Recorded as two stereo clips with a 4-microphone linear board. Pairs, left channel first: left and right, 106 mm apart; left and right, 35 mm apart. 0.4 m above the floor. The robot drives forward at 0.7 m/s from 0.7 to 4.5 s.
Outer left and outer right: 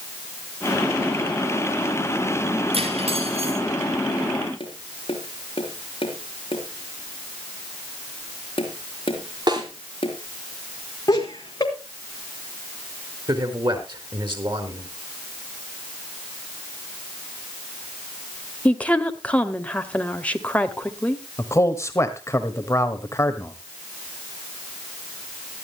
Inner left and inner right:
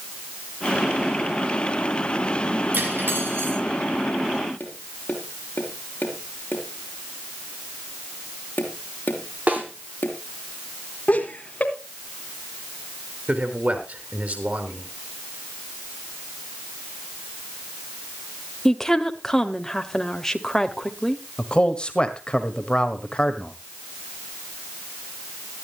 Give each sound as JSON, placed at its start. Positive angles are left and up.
{"t": 2.7, "sound": "cutlery clinking", "side_deg": -70, "distance_m": 3.5}
{"t": 4.6, "sound": "tapping", "side_deg": 50, "distance_m": 5.0}
{"t": 9.5, "sound": "a snare drum", "side_deg": -45, "distance_m": 4.5}
{"t": 11.1, "sound": "laughter", "side_deg": 35, "distance_m": 3.0}
{"t": 13.3, "sound": "a man speaking", "side_deg": -50, "distance_m": 4.0}
{"t": 18.6, "sound": "a woman speaking", "side_deg": 15, "distance_m": 1.8}
{"t": 21.4, "sound": "a man speaking", "side_deg": 25, "distance_m": 1.6}